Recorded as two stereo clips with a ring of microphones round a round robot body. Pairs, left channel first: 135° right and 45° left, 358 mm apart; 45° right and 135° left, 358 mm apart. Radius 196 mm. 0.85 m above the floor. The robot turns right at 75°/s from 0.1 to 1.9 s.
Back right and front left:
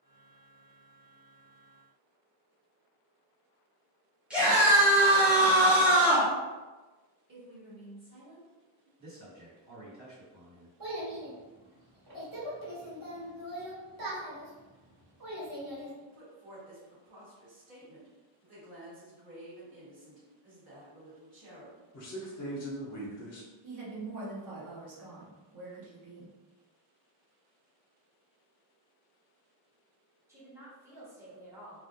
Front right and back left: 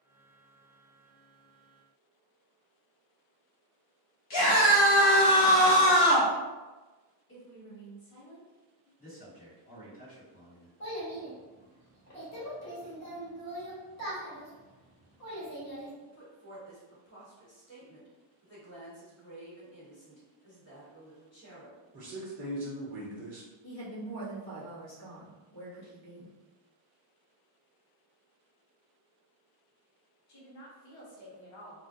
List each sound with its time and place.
4.3 s a scream: 40° right, 1.3 m
7.3 s a woman speaking: 10° right, 1.4 m
9.0 s a man speaking: 10° left, 1.8 m
10.8 s a child speaking: 5° left, 1.4 m
16.0 s a woman speaking: 15° left, 1.5 m
21.9 s a man speaking: 165° right, 0.7 m
23.6 s a woman speaking: 5° left, 1.0 m
30.3 s a woman speaking: 40° right, 1.0 m